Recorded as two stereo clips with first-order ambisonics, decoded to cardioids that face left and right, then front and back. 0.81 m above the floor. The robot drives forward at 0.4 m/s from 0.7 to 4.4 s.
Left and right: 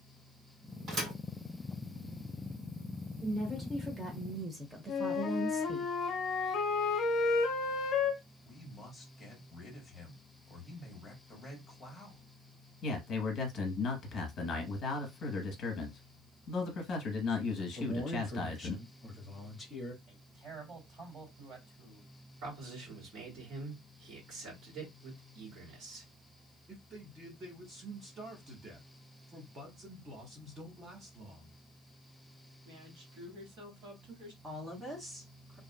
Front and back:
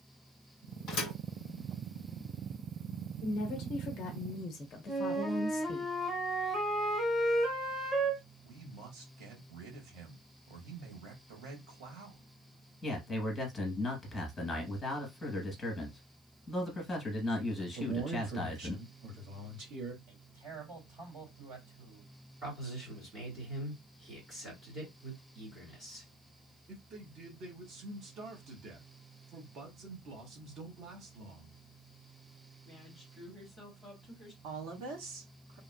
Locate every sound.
0.9 s a thud: 30° right, 1.9 m; by 1.1 s 35° right, 1.8 m
3.2 s a woman speaking: 5° right, 0.8 m; by 5.9 s 25° right, 0.5 m
4.9 s a flute: 100° left, 0.7 m
8.4 s a man speaking: 175° left, 1.5 m
12.8 s a man speaking: 70° left, 1.0 m
17.8 s a man speaking: straight behind, 1.7 m
20.1 s a man speaking: 145° right, 2.5 m
22.4 s a man speaking: 120° right, 1.7 m
26.7 s a man speaking: 145° right, 0.9 m
32.6 s a woman speaking: 95° right, 1.6 m
34.4 s a woman speaking: 170° right, 1.1 m